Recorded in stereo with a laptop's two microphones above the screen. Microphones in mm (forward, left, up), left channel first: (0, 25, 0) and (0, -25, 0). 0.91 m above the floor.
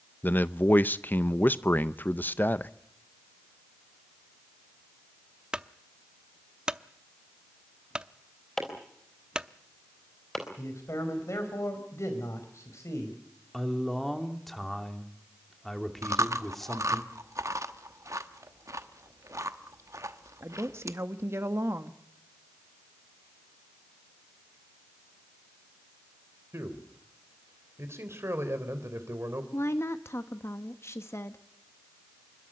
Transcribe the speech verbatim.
Then a voice came whispering through the static. The experiment, therefore, did not succeed. A long time, I repeated with something. I don't see how we can get along. Two. It seems fairly evident that if there were no... Why not talk about it, she said.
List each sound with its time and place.
0.2 s a man speaking: 35° left (ahead or behind), 0.6 m
5.5 s a clunk: 15° right (ahead or behind), 0.6 m
8.6 s chopping: 5° left (ahead or behind), 4 m
10.6 s a man speaking: 70° left (ahead or behind), 4.5 m
13.5 s a man speaking: 5° left (ahead or behind), 2.5 m
16.0 s chewing: 80° right, 1.0 m
20.4 s a woman speaking: 55° right (ahead or behind), 1.5 m
26.5 s a man speaking: 55° right (ahead or behind), 3.5 m
29.5 s a woman speaking: 55° left (ahead or behind), 0.8 m